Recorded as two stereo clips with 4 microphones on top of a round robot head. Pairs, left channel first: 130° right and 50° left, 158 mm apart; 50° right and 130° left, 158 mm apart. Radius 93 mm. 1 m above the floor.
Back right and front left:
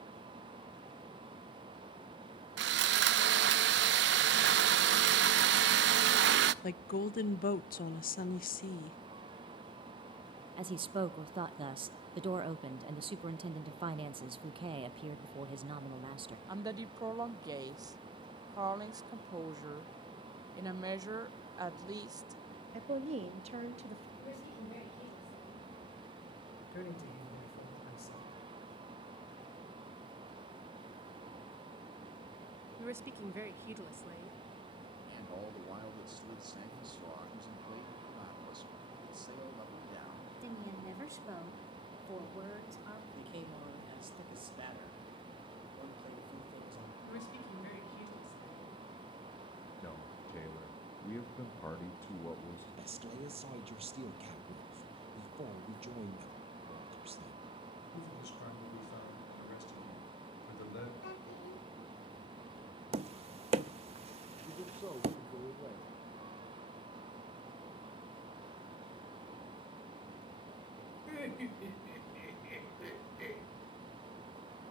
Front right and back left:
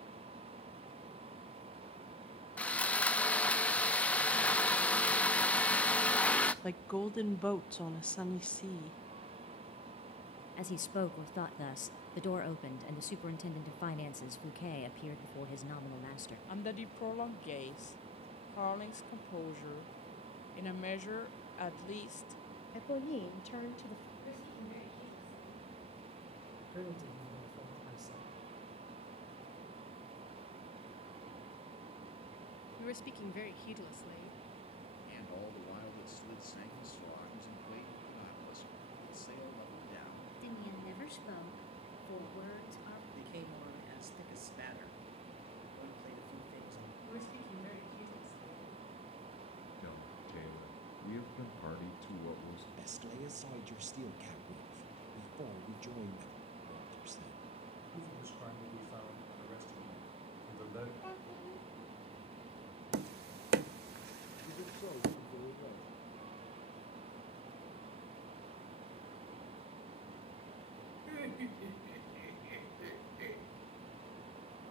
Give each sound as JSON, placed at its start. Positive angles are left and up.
{"t": 2.6, "sound": "sawing", "azimuth_deg": 30, "distance_m": 0.5}
{"t": 6.6, "sound": "a woman speaking", "azimuth_deg": -130, "distance_m": 0.7}
{"t": 10.6, "sound": "a woman speaking", "azimuth_deg": -10, "distance_m": 0.6}
{"t": 16.5, "sound": "a woman speaking", "azimuth_deg": -15, "distance_m": 0.5}
{"t": 22.7, "sound": "a woman speaking", "azimuth_deg": 0, "distance_m": 1.5}
{"t": 24.2, "sound": "a woman speaking", "azimuth_deg": -70, "distance_m": 6.0}
{"t": 26.7, "sound": "a man speaking", "azimuth_deg": -160, "distance_m": 3.5}
{"t": 32.8, "sound": "a woman speaking", "azimuth_deg": -25, "distance_m": 0.6}
{"t": 35.1, "sound": "a man speaking", "azimuth_deg": -15, "distance_m": 1.6}
{"t": 40.4, "sound": "a woman speaking", "azimuth_deg": -25, "distance_m": 1.9}
{"t": 43.1, "sound": "a man speaking", "azimuth_deg": 105, "distance_m": 2.0}
{"t": 47.0, "sound": "a woman speaking", "azimuth_deg": -125, "distance_m": 5.0}
{"t": 49.8, "sound": "a man speaking", "azimuth_deg": -55, "distance_m": 1.0}
{"t": 52.8, "sound": "a man speaking", "azimuth_deg": 95, "distance_m": 1.5}
{"t": 57.9, "sound": "a man speaking", "azimuth_deg": -155, "distance_m": 4.5}
{"t": 61.0, "sound": "a child speaking", "azimuth_deg": -125, "distance_m": 2.5}
{"t": 62.9, "sound": "tapping", "azimuth_deg": 105, "distance_m": 0.5}
{"t": 64.4, "sound": "a man speaking", "azimuth_deg": -30, "distance_m": 1.1}
{"t": 71.1, "sound": "laughter", "azimuth_deg": 140, "distance_m": 4.5}